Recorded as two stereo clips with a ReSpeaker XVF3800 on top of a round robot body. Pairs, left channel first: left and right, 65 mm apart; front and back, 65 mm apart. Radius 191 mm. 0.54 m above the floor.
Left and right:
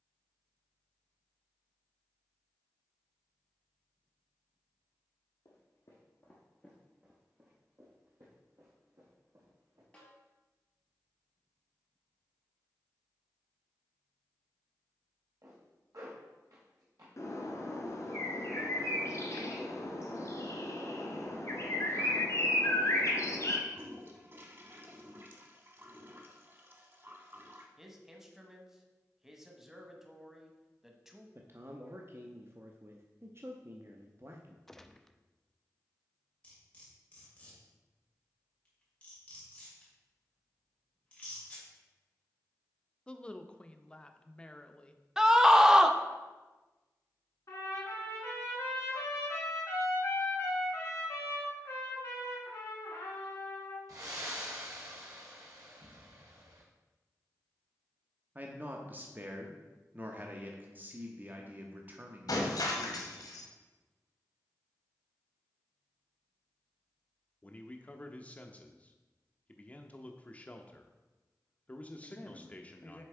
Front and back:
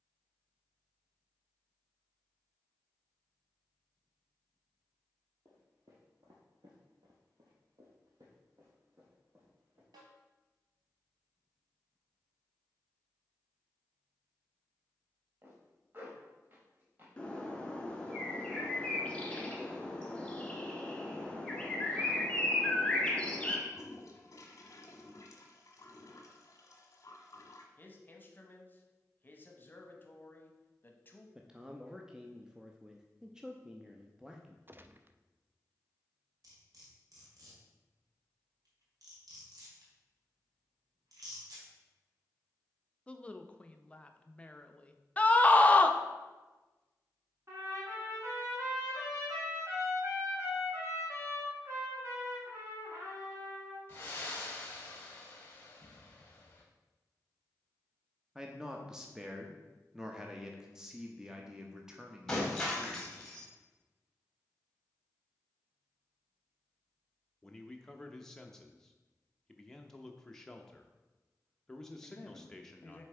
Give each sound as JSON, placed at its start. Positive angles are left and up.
{"t": 5.5, "sound": "footsteps", "azimuth_deg": 120, "distance_m": 1.0}
{"t": 9.9, "sound": "a snare drum", "azimuth_deg": 165, "distance_m": 0.8}
{"t": 15.4, "sound": "a zipper", "azimuth_deg": -120, "distance_m": 1.7}
{"t": 17.2, "sound": "a bird", "azimuth_deg": 75, "distance_m": 1.5}
{"t": 23.7, "sound": "a toilet flushing", "azimuth_deg": -40, "distance_m": 0.9}
{"t": 27.8, "sound": "a man speaking", "azimuth_deg": -15, "distance_m": 1.2}
{"t": 31.4, "sound": "a man speaking", "azimuth_deg": -105, "distance_m": 0.7}
{"t": 34.7, "sound": "a gunshot", "azimuth_deg": 170, "distance_m": 0.6}
{"t": 36.4, "sound": "cutlery clinking", "azimuth_deg": 160, "distance_m": 2.0}
{"t": 43.1, "sound": "a woman speaking", "azimuth_deg": 40, "distance_m": 0.6}
{"t": 45.2, "sound": "a scream", "azimuth_deg": -25, "distance_m": 0.8}
{"t": 47.5, "sound": "a trumpet", "azimuth_deg": 135, "distance_m": 1.1}
{"t": 53.9, "sound": "breathing", "azimuth_deg": -60, "distance_m": 0.8}
{"t": 58.4, "sound": "a man speaking", "azimuth_deg": -110, "distance_m": 1.0}
{"t": 62.3, "sound": "breaking glass", "azimuth_deg": 85, "distance_m": 1.3}
{"t": 67.4, "sound": "a man speaking", "azimuth_deg": 70, "distance_m": 0.7}
{"t": 72.0, "sound": "a man speaking", "azimuth_deg": 40, "distance_m": 0.9}